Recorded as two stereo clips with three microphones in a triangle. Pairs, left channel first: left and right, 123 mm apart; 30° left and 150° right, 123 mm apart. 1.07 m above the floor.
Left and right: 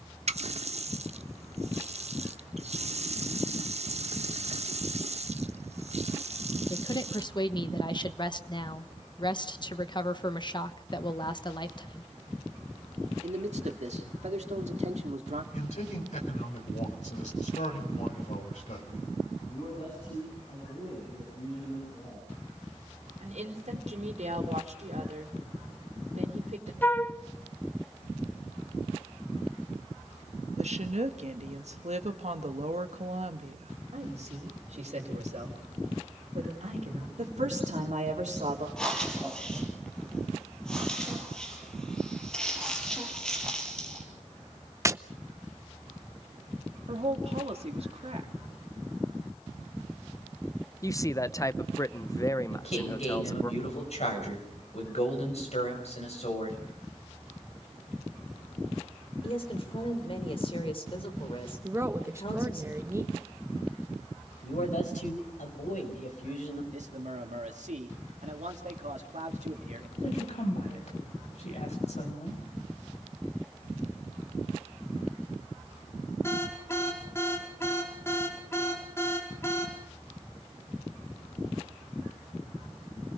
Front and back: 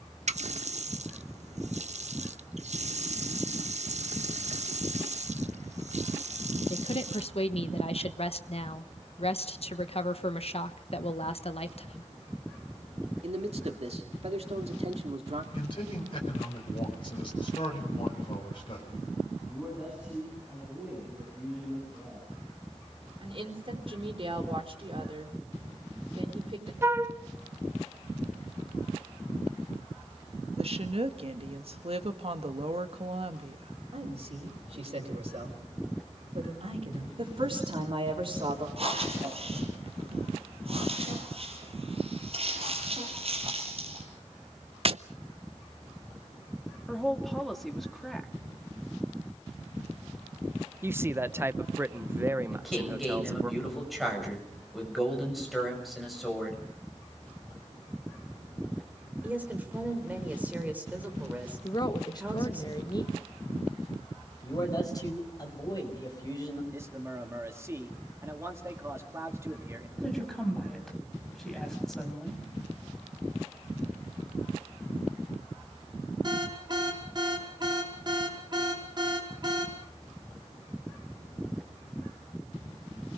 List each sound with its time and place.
0.3 s a running tap: 125° right, 0.6 m
6.7 s a woman speaking: 45° left, 1.2 m
13.2 s a man speaking: 115° right, 2.5 m
15.5 s a man speaking: 75° left, 5 m
19.5 s a man speaking: 130° left, 8 m
23.2 s a woman speaking: 110° right, 3.5 m
26.8 s a flute: 155° left, 0.7 m
30.6 s a woman speaking: 115° right, 1.6 m
33.9 s a man speaking: 120° right, 4 m
37.2 s a woman speaking: 115° right, 3.5 m
38.8 s breathing: 175° left, 4.5 m
44.9 s tapping: 150° right, 0.6 m
46.9 s a woman speaking: 60° right, 2.5 m
50.8 s a man speaking: 145° left, 0.5 m
52.5 s a man speaking: 120° left, 6.5 m
59.2 s a woman speaking: 135° left, 3.5 m
61.6 s a woman speaking: 25° right, 1.2 m
64.4 s a man speaking: 90° left, 5 m
66.7 s a man speaking: 80° right, 2.5 m
70.0 s a woman speaking: 120° left, 6 m
76.2 s an alarm: 160° left, 4.5 m